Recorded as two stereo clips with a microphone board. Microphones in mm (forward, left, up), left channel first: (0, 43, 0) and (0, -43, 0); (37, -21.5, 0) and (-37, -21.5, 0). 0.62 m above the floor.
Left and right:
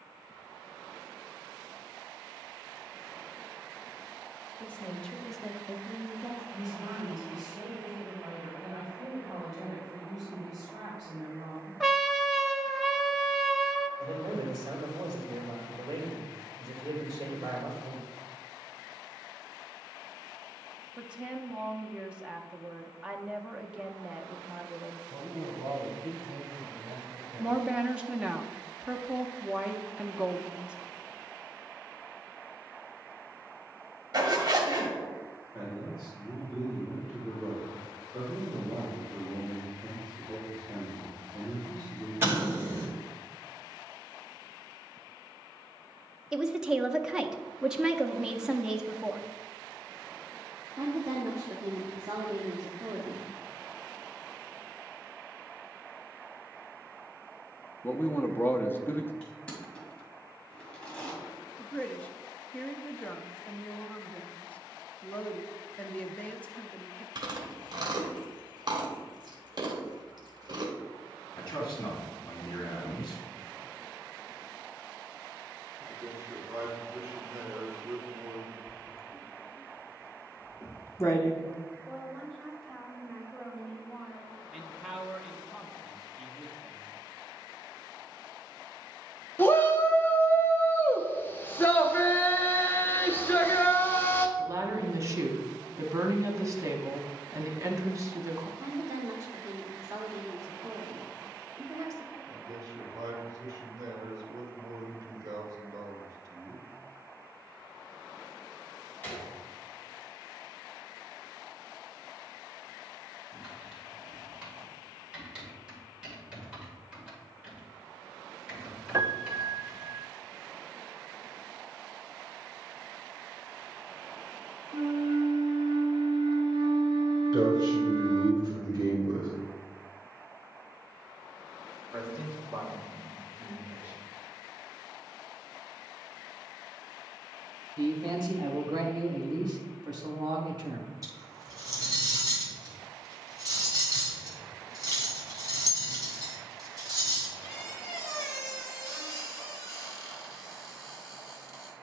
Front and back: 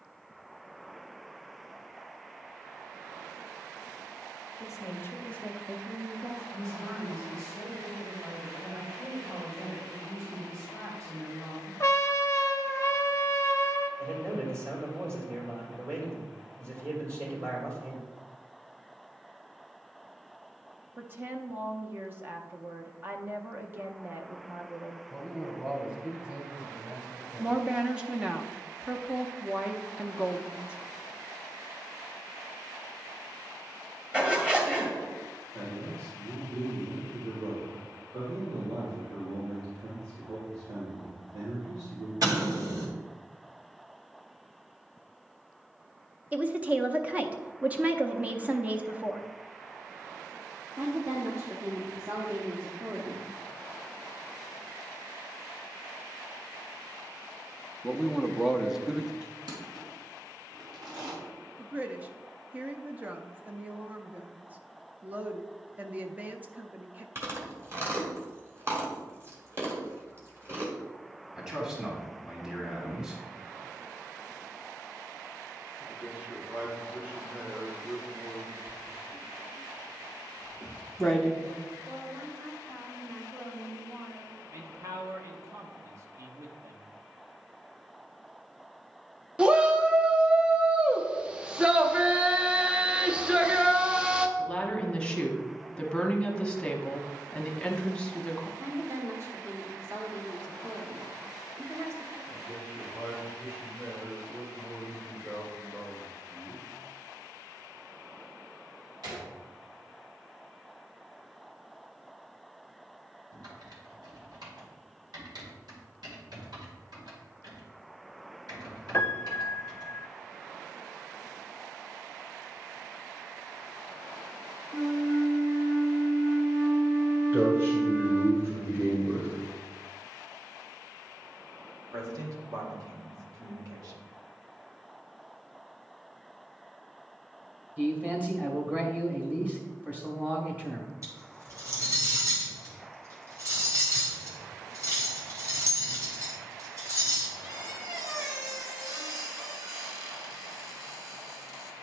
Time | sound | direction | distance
4.6 | a woman speaking | 20° left | 1.0 m
6.5 | a woman speaking | 140° right | 3 m
11.8 | a trumpet | 5° left | 0.6 m
14.0 | a man speaking | 135° right | 3 m
21.0 | a woman speaking | 160° right | 0.7 m
25.1 | a man speaking | 105° right | 3 m
27.4 | a woman speaking | 140° right | 0.6 m
34.1 | a zipper | 110° right | 1.6 m
35.5 | a man speaking | 170° right | 2.5 m
42.2 | an explosion | 150° right | 1.9 m
46.3 | a woman speaking | 160° right | 0.6 m
50.8 | a woman speaking | 140° right | 0.9 m
57.8 | a man speaking | 105° left | 0.6 m
59.2 | crushing | 165° left | 2 m
61.6 | a woman speaking | 145° left | 0.6 m
67.2 | chewing | 125° right | 1.5 m
71.3 | a man speaking | 115° left | 1.6 m
75.8 | a man speaking | 120° right | 1.3 m
78.7 | writing | 80° left | 1.0 m
81.8 | a woman speaking | 175° left | 2.5 m
84.5 | a man speaking | 175° right | 0.9 m
89.4 | a shout | 120° left | 0.7 m
94.4 | a woman speaking | 70° right | 1.1 m
98.6 | a woman speaking | 135° right | 1.6 m
102.3 | a man speaking | 135° right | 2.5 m
109.0 | a gunshot | 155° left | 2 m
113.3 | typing on a keyboard | 170° right | 2 m
118.9 | a piano | 50° right | 0.6 m
124.7 | a flute | 115° right | 0.7 m
127.3 | a man speaking | 125° right | 1.9 m
131.9 | a man speaking | 155° right | 1.7 m
137.8 | a man speaking | 115° right | 1.7 m
141.0 | cutlery clinking | 135° right | 1.9 m
147.4 | a squeak | 140° left | 1.5 m